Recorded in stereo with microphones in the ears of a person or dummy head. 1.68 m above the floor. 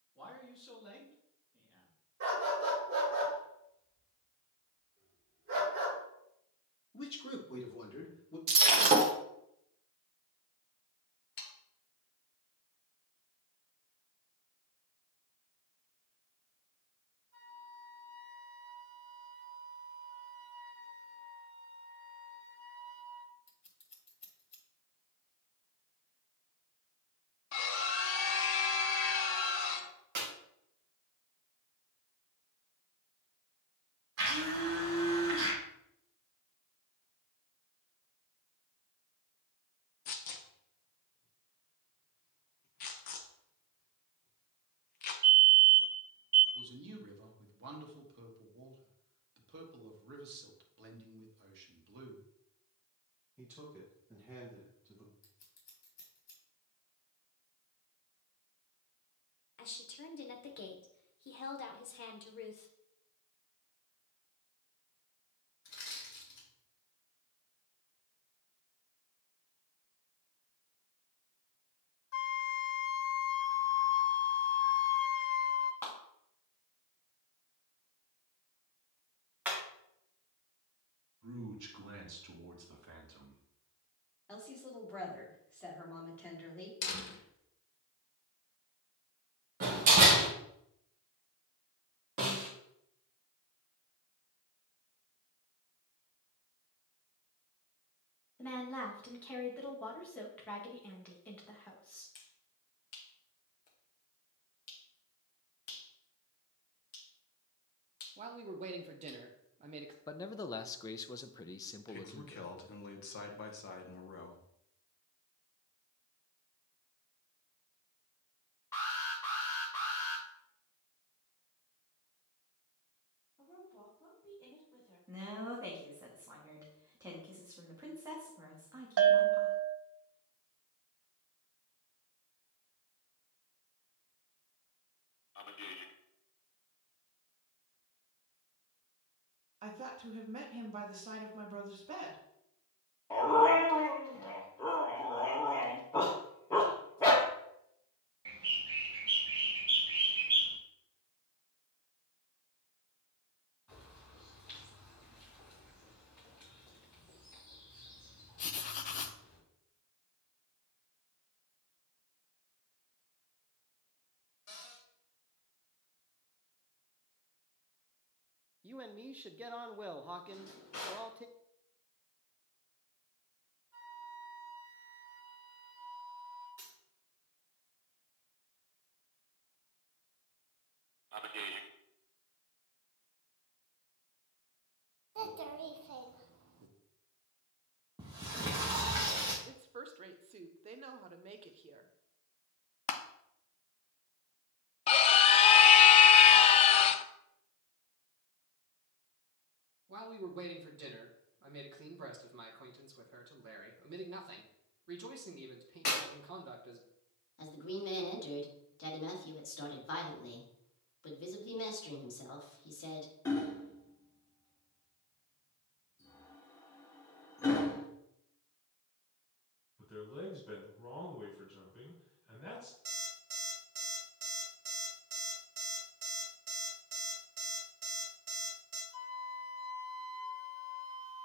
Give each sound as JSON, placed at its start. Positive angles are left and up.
{"t": 0.1, "sound": "a man speaking", "side_deg": 10, "distance_m": 2.5}
{"t": 2.2, "sound": "a dog barking", "side_deg": -45, "distance_m": 2.5}
{"t": 6.9, "sound": "a man speaking", "side_deg": 25, "distance_m": 1.8}
{"t": 8.5, "sound": "breaking glass", "side_deg": -35, "distance_m": 1.1}
{"t": 11.4, "sound": "sawing", "side_deg": 45, "distance_m": 0.7}
{"t": 17.3, "sound": "a flute", "side_deg": -50, "distance_m": 2.5}
{"t": 23.5, "sound": "scissors", "side_deg": 35, "distance_m": 1.6}
{"t": 27.5, "sound": "a scream", "side_deg": 70, "distance_m": 1.3}
{"t": 30.1, "sound": "a clap", "side_deg": -50, "distance_m": 1.7}
{"t": 34.2, "sound": "a blender", "side_deg": -65, "distance_m": 2.5}
{"t": 40.0, "sound": "tearing paper", "side_deg": 45, "distance_m": 0.7}
{"t": 45.2, "sound": "a fire alarm", "side_deg": -20, "distance_m": 0.7}
{"t": 46.5, "sound": "a man speaking", "side_deg": -60, "distance_m": 1.3}
{"t": 53.4, "sound": "a man speaking", "side_deg": -5, "distance_m": 1.2}
{"t": 55.2, "sound": "scissors", "side_deg": 60, "distance_m": 3.5}
{"t": 59.6, "sound": "a woman speaking", "side_deg": 40, "distance_m": 0.7}
{"t": 65.7, "sound": "crushing", "side_deg": 60, "distance_m": 2.5}
{"t": 72.1, "sound": "a flute", "side_deg": 55, "distance_m": 0.5}
{"t": 75.8, "sound": "a clap", "side_deg": 15, "distance_m": 1.9}
{"t": 79.5, "sound": "hammering", "side_deg": -5, "distance_m": 2.5}
{"t": 81.2, "sound": "a man speaking", "side_deg": -85, "distance_m": 1.3}
{"t": 84.3, "sound": "a woman speaking", "side_deg": 10, "distance_m": 2.0}
{"t": 86.8, "sound": "a door slam", "side_deg": 65, "distance_m": 1.8}
{"t": 89.6, "sound": "a door slam", "side_deg": -35, "distance_m": 1.1}
{"t": 92.2, "sound": "a snare drum", "side_deg": -35, "distance_m": 1.4}
{"t": 98.4, "sound": "a woman speaking", "side_deg": 10, "distance_m": 1.6}
{"t": 102.2, "sound": "a finger snap", "side_deg": 45, "distance_m": 1.1}
{"t": 108.2, "sound": "a man speaking", "side_deg": -30, "distance_m": 0.6}
{"t": 110.1, "sound": "a man speaking", "side_deg": 20, "distance_m": 0.6}
{"t": 111.9, "sound": "a man speaking", "side_deg": 50, "distance_m": 1.1}
{"t": 118.7, "sound": "an alarm", "side_deg": 15, "distance_m": 1.9}
{"t": 123.4, "sound": "a woman speaking", "side_deg": 15, "distance_m": 2.5}
{"t": 125.1, "sound": "a woman speaking", "side_deg": -15, "distance_m": 1.6}
{"t": 129.0, "sound": "a bell", "side_deg": -70, "distance_m": 0.7}
{"t": 135.3, "sound": "a man speaking", "side_deg": 70, "distance_m": 1.4}
{"t": 139.6, "sound": "a woman speaking", "side_deg": -35, "distance_m": 1.2}
{"t": 143.1, "sound": "a dog barking", "side_deg": 10, "distance_m": 1.6}
{"t": 148.2, "sound": "a bird", "side_deg": -20, "distance_m": 0.6}
{"t": 153.7, "sound": "a bird", "side_deg": 5, "distance_m": 3.5}
{"t": 158.4, "sound": "writing", "side_deg": 40, "distance_m": 0.6}
{"t": 164.5, "sound": "a cupboard door", "side_deg": 50, "distance_m": 4.0}
{"t": 168.6, "sound": "a man speaking", "side_deg": -10, "distance_m": 0.6}
{"t": 170.3, "sound": "a drawer", "side_deg": 45, "distance_m": 3.5}
{"t": 173.7, "sound": "a flute", "side_deg": -10, "distance_m": 2.5}
{"t": 176.6, "sound": "a dropped coin", "side_deg": -10, "distance_m": 3.0}
{"t": 181.1, "sound": "a man speaking", "side_deg": -50, "distance_m": 0.6}
{"t": 185.2, "sound": "a child speaking", "side_deg": -55, "distance_m": 0.7}
{"t": 188.0, "sound": "a sliding door", "side_deg": -20, "distance_m": 1.2}
{"t": 189.4, "sound": "a woman speaking", "side_deg": -35, "distance_m": 0.5}
{"t": 192.9, "sound": "crushing", "side_deg": 35, "distance_m": 0.5}
{"t": 194.9, "sound": "a scream", "side_deg": 30, "distance_m": 0.5}
{"t": 199.9, "sound": "a man speaking", "side_deg": -65, "distance_m": 1.2}
{"t": 205.8, "sound": "a clap", "side_deg": 50, "distance_m": 3.0}
{"t": 207.4, "sound": "a woman speaking", "side_deg": 70, "distance_m": 1.9}
{"t": 213.2, "sound": "hammering", "side_deg": 15, "distance_m": 0.6}
{"t": 219.8, "sound": "a man speaking", "side_deg": 0, "distance_m": 3.5}
{"t": 222.8, "sound": "an alarm clock", "side_deg": -60, "distance_m": 2.5}
{"t": 228.9, "sound": "a flute", "side_deg": -30, "distance_m": 2.5}